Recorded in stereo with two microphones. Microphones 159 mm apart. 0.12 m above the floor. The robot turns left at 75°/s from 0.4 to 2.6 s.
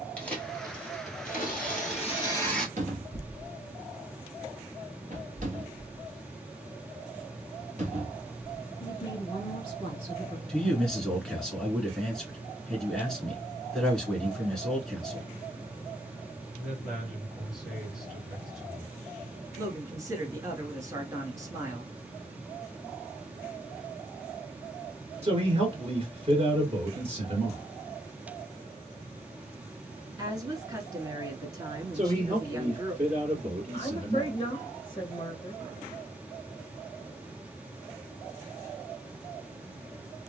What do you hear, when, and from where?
0.2 s tearing paper: 170° left, 1.3 m; by 2.7 s 5° left, 1.3 m
2.8 s a cupboard door: 50° right (ahead or behind), 1.2 m
8.8 s a woman speaking: 30° left (ahead or behind), 1.8 m
10.5 s a man speaking: 5° left (ahead or behind), 1.3 m
16.6 s a man speaking: centre (ahead or behind), 2.5 m
19.6 s a man speaking: 20° right (ahead or behind), 1.3 m
25.2 s a man speaking: 35° right (ahead or behind), 1.4 m
30.2 s a woman speaking: 25° right (ahead or behind), 1.1 m
31.9 s a man speaking: 35° right (ahead or behind), 1.9 m
33.7 s a woman speaking: 30° left (ahead or behind), 1.9 m